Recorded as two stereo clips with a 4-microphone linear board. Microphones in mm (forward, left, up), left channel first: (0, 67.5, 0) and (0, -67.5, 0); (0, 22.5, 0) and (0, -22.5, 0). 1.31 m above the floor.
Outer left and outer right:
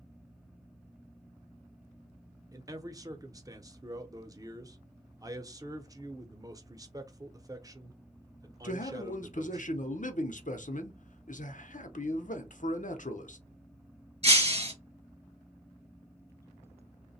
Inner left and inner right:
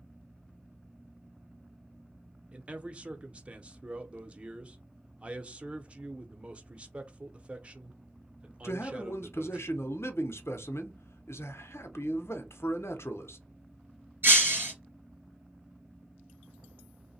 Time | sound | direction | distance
2.5 | a man speaking | 30° right (ahead or behind) | 0.7 m
8.6 | a man speaking | 80° left | 0.7 m
14.2 | breaking glass | 50° right (ahead or behind) | 2.5 m